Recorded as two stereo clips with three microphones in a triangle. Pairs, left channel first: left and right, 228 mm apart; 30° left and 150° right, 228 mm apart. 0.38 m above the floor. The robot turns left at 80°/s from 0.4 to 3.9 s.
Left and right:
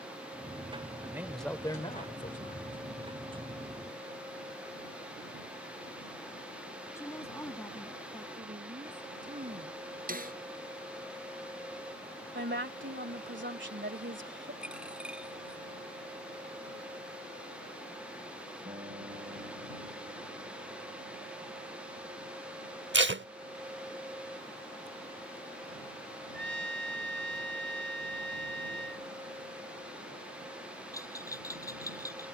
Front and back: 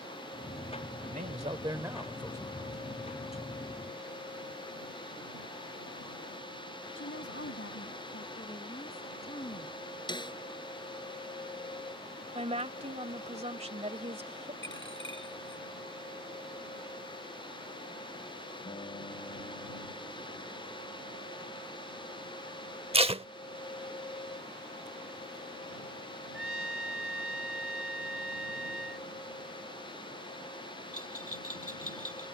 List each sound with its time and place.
1.0 s a man speaking: 155° right; by 2.8 s 65° left
7.0 s a woman speaking: 15° left
8.4 s a woman speaking: 35° right
10.1 s a snare drum: 40° right
12.3 s a woman speaking: 95° right
14.6 s a dropped coin: 5° right
18.6 s a guitar: 30° right
22.9 s tape being pulled: 90° right
26.3 s a trumpet: 130° right
30.9 s a bell: 15° left